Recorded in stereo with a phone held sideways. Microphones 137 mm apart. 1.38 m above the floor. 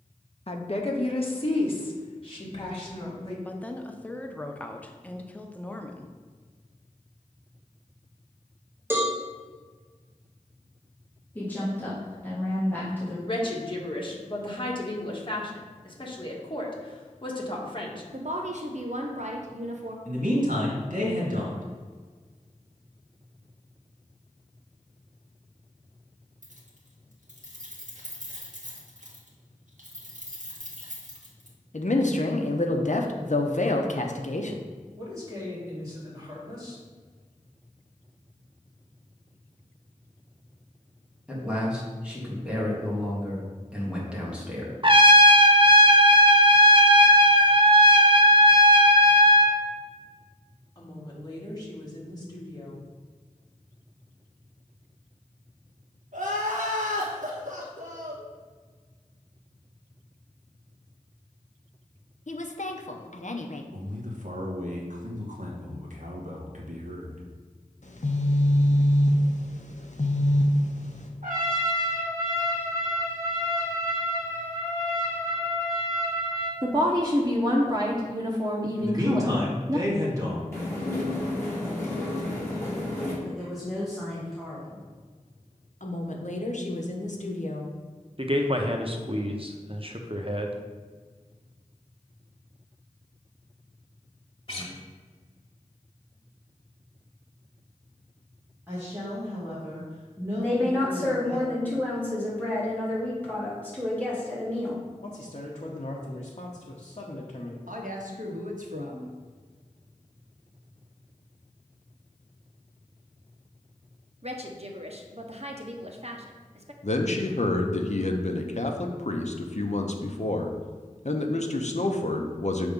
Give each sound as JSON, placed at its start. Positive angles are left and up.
{"t": 0.5, "sound": "a woman speaking", "side_deg": 50, "distance_m": 0.7}
{"t": 3.5, "sound": "a woman speaking", "side_deg": 10, "distance_m": 0.7}
{"t": 8.9, "sound": "a cowbell", "side_deg": -15, "distance_m": 1.0}
{"t": 11.3, "sound": "a woman speaking", "side_deg": 15, "distance_m": 1.7}
{"t": 13.3, "sound": "a woman speaking", "side_deg": 40, "distance_m": 1.4}
{"t": 18.1, "sound": "a woman speaking", "side_deg": -60, "distance_m": 0.8}
{"t": 20.1, "sound": "a man speaking", "side_deg": -75, "distance_m": 2.0}
{"t": 26.4, "sound": "keys jangling", "side_deg": -65, "distance_m": 1.4}
{"t": 31.7, "sound": "a man speaking", "side_deg": 60, "distance_m": 0.8}
{"t": 35.0, "sound": "a man speaking", "side_deg": -20, "distance_m": 3.0}
{"t": 41.3, "sound": "a man speaking", "side_deg": -5, "distance_m": 2.0}
{"t": 44.8, "sound": "a trumpet", "side_deg": -40, "distance_m": 0.6}
{"t": 50.8, "sound": "a woman speaking", "side_deg": 30, "distance_m": 1.8}
{"t": 56.1, "sound": "crying", "side_deg": -65, "distance_m": 1.4}
{"t": 62.3, "sound": "a woman speaking", "side_deg": 65, "distance_m": 0.8}
{"t": 63.7, "sound": "a man speaking", "side_deg": -65, "distance_m": 1.4}
{"t": 67.8, "sound": "a phone buzzing", "side_deg": 60, "distance_m": 0.8}
{"t": 71.2, "sound": "a trumpet", "side_deg": -80, "distance_m": 1.6}
{"t": 76.6, "sound": "a woman speaking", "side_deg": -30, "distance_m": 0.7}
{"t": 78.8, "sound": "a man speaking", "side_deg": -25, "distance_m": 2.5}
{"t": 80.5, "sound": "dishes clattering", "side_deg": 20, "distance_m": 2.5}
{"t": 83.2, "sound": "a woman speaking", "side_deg": 0, "distance_m": 1.3}
{"t": 85.8, "sound": "a woman speaking", "side_deg": 60, "distance_m": 1.1}
{"t": 88.2, "sound": "a man speaking", "side_deg": -45, "distance_m": 0.8}
{"t": 94.5, "sound": "a guitar", "side_deg": 40, "distance_m": 1.4}
{"t": 98.7, "sound": "a woman speaking", "side_deg": -15, "distance_m": 1.4}
{"t": 100.4, "sound": "a woman speaking", "side_deg": 15, "distance_m": 3.0}
{"t": 105.0, "sound": "a man speaking", "side_deg": 50, "distance_m": 0.8}
{"t": 107.7, "sound": "a woman speaking", "side_deg": -75, "distance_m": 1.2}
{"t": 114.2, "sound": "a woman speaking", "side_deg": -50, "distance_m": 0.8}
{"t": 116.8, "sound": "a man speaking", "side_deg": 55, "distance_m": 0.7}